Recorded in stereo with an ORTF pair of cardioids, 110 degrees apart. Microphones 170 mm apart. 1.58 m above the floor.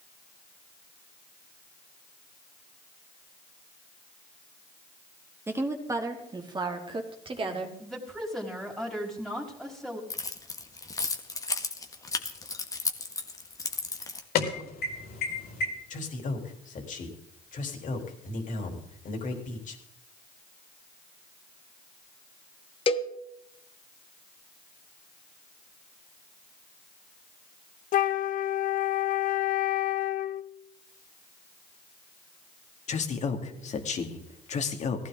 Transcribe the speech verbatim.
Thicken with butter and flour cooked together. The prisoner uttered not a syllable. Trust the oak, said she. Trust the oak and the elm and the great beech. Trust the oak, said she. Trust the oak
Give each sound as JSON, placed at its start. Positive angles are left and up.
{"t": 5.5, "sound": "a woman speaking", "azimuth_deg": -15, "distance_m": 2.5}
{"t": 7.8, "sound": "a woman speaking", "azimuth_deg": 0, "distance_m": 4.0}
{"t": 10.1, "sound": "keys jangling", "azimuth_deg": 20, "distance_m": 1.9}
{"t": 14.3, "sound": "an alarm", "azimuth_deg": 65, "distance_m": 4.5}
{"t": 15.9, "sound": "a man speaking", "azimuth_deg": 50, "distance_m": 3.5}
{"t": 22.9, "sound": "a cowbell", "azimuth_deg": 35, "distance_m": 1.7}
{"t": 27.9, "sound": "a flute", "azimuth_deg": 55, "distance_m": 0.8}
{"t": 32.9, "sound": "a man speaking", "azimuth_deg": 45, "distance_m": 2.5}